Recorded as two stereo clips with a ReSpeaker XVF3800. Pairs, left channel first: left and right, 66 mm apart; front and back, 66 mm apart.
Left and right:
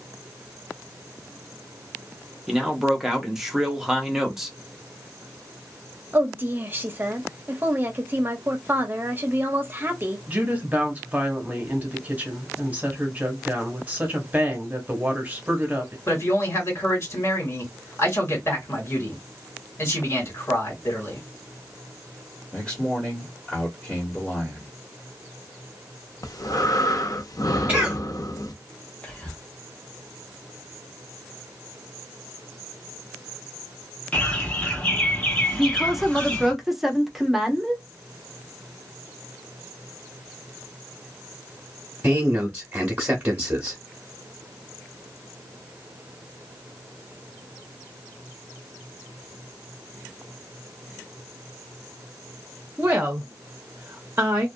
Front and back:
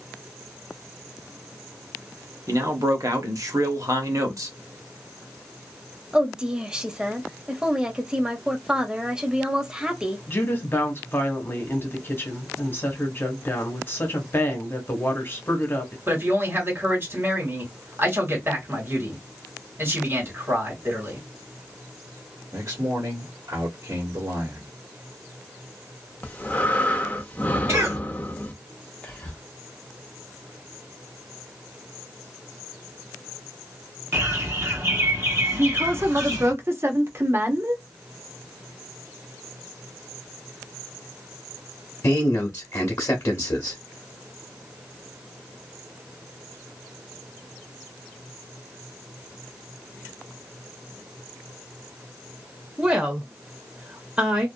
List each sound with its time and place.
2.5 s a man speaking: 170° right, 0.9 m
6.1 s a woman speaking: 110° right, 0.7 m
10.3 s a woman speaking: 35° right, 1.1 m
16.1 s a man speaking: 130° left, 1.8 m
22.5 s a man speaking: 160° left, 1.3 m
26.2 s breathing: 60° left, 0.5 m
27.7 s a cough: 150° right, 1.4 m
29.0 s whispering: 35° left, 1.0 m
34.1 s a bird: 150° left, 1.1 m
35.5 s a woman speaking: 175° right, 0.7 m
42.0 s a man speaking: 30° right, 0.8 m
52.8 s a woman speaking: 125° right, 0.6 m